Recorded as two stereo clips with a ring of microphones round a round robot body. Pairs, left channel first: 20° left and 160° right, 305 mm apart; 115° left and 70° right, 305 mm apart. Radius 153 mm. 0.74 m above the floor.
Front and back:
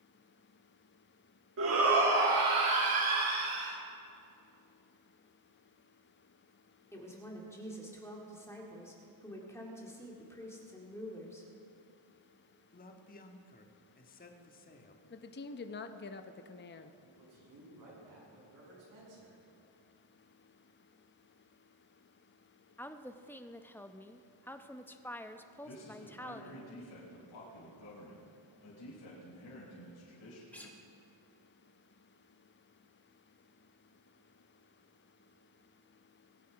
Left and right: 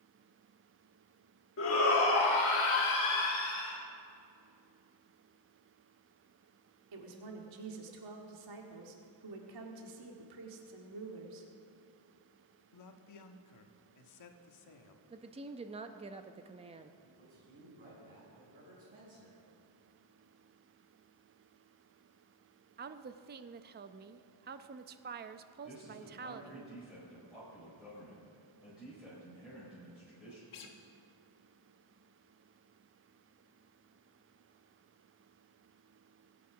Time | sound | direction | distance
1.6 | a shout | 155° left | 1.3 m
6.9 | a woman speaking | 60° right | 1.7 m
12.7 | a man speaking | 85° left | 1.2 m
15.1 | a woman speaking | 10° right | 0.6 m
17.0 | a man speaking | 130° right | 6 m
22.8 | a woman speaking | 55° right | 0.5 m
25.6 | a man speaking | 20° left | 4 m
30.5 | a guitar | 105° left | 1.5 m